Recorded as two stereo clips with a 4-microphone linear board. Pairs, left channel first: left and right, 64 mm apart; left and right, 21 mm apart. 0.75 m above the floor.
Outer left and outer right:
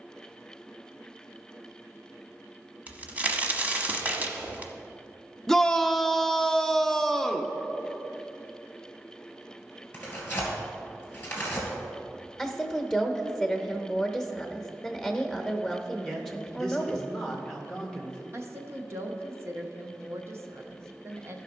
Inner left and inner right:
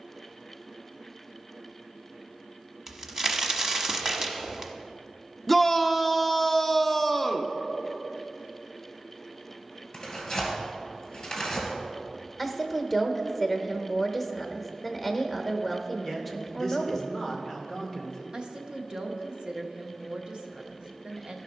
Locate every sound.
2.9 s a crack: 25° right (ahead or behind), 1.0 m
5.5 s a shout: 5° left (ahead or behind), 0.6 m
9.9 s tearing paper: 25° left (ahead or behind), 2.5 m
12.4 s a woman speaking: 10° left (ahead or behind), 0.8 m
16.0 s a man speaking: 10° left (ahead or behind), 2 m
18.3 s a woman speaking: 45° right (ahead or behind), 1.0 m